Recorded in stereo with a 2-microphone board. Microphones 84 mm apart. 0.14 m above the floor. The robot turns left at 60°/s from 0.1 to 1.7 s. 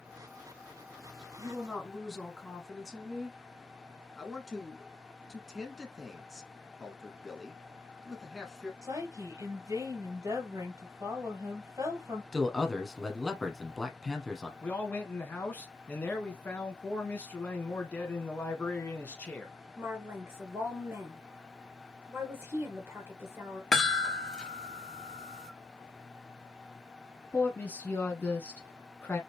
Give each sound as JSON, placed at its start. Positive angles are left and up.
{"t": 1.4, "sound": "a woman speaking", "side_deg": -10, "distance_m": 1.0}
{"t": 4.2, "sound": "a man speaking", "side_deg": -5, "distance_m": 1.2}
{"t": 8.8, "sound": "a woman speaking", "side_deg": -45, "distance_m": 3.0}
{"t": 12.3, "sound": "a man speaking", "side_deg": 0, "distance_m": 1.1}
{"t": 14.6, "sound": "a man speaking", "side_deg": 20, "distance_m": 1.4}
{"t": 19.8, "sound": "a woman speaking", "side_deg": -30, "distance_m": 2.5}
{"t": 23.7, "sound": "a chime", "side_deg": 5, "distance_m": 0.9}
{"t": 27.3, "sound": "a woman speaking", "side_deg": 20, "distance_m": 1.1}